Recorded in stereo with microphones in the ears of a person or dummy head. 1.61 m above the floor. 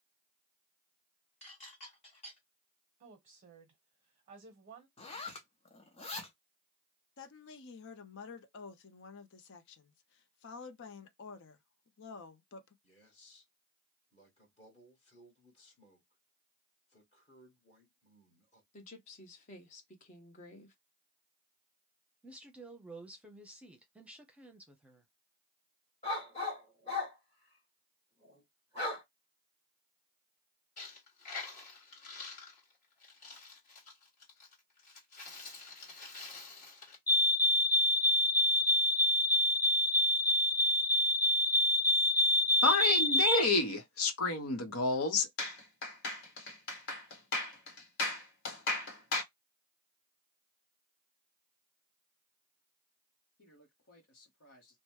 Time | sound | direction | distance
1.4 | dishes clattering | 40° left (ahead or behind) | 1.1 m
3.0 | a woman speaking | 40° right (ahead or behind) | 0.8 m
5.0 | a zipper | 35° left (ahead or behind) | 0.7 m
7.2 | a woman speaking | 70° left (ahead or behind) | 0.7 m
12.8 | a man speaking | 35° left (ahead or behind) | 1.7 m
18.7 | a woman speaking | 45° left (ahead or behind) | 1.1 m
22.2 | a woman speaking | 10° right (ahead or behind) | 0.6 m
26.0 | a dog barking | 35° left (ahead or behind) | 2.0 m
30.8 | a dropped coin | 45° left (ahead or behind) | 1.8 m
37.1 | a fire alarm | 15° left (ahead or behind) | 1.8 m
42.6 | a woman speaking | 85° left | 0.9 m
45.4 | a clap | 65° left (ahead or behind) | 1.4 m
53.4 | a man speaking | 75° left (ahead or behind) | 1.0 m